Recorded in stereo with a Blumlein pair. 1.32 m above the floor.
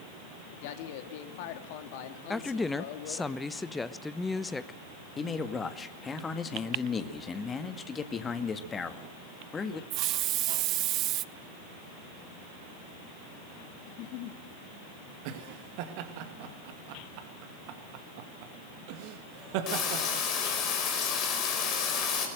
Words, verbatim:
After dinner, somebody suggested music. He made a rush, half on his hands and knees, and managed to get behind this barrel, where he would...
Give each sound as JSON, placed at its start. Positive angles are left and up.
{"t": 0.6, "sound": "a man speaking", "azimuth_deg": 50, "distance_m": 2.0}
{"t": 2.3, "sound": "a woman speaking", "azimuth_deg": 10, "distance_m": 0.9}
{"t": 5.2, "sound": "a man speaking", "azimuth_deg": 20, "distance_m": 1.7}
{"t": 9.9, "sound": "a hiss", "azimuth_deg": -35, "distance_m": 0.6}
{"t": 13.9, "sound": "a giggle", "azimuth_deg": 45, "distance_m": 1.4}
{"t": 15.2, "sound": "laughter", "azimuth_deg": -45, "distance_m": 2.0}
{"t": 19.7, "sound": "frying", "azimuth_deg": 35, "distance_m": 5.0}